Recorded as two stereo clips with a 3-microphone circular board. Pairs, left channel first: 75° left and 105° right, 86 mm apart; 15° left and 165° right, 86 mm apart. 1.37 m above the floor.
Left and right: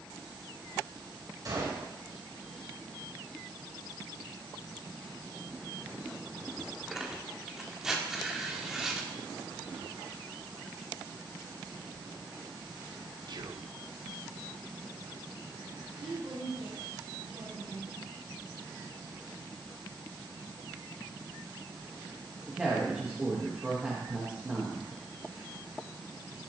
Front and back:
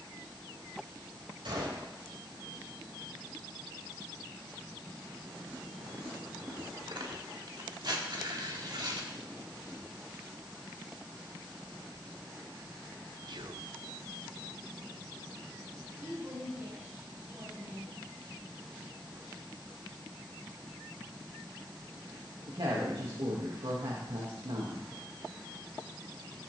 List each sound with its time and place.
1.4 s a gunshot: 145° right, 5 m
6.9 s tearing paper: 170° left, 1.6 m
13.3 s whispering: 135° right, 0.8 m
16.0 s a woman speaking: 100° right, 7 m
22.5 s a woman speaking: straight behind, 1.8 m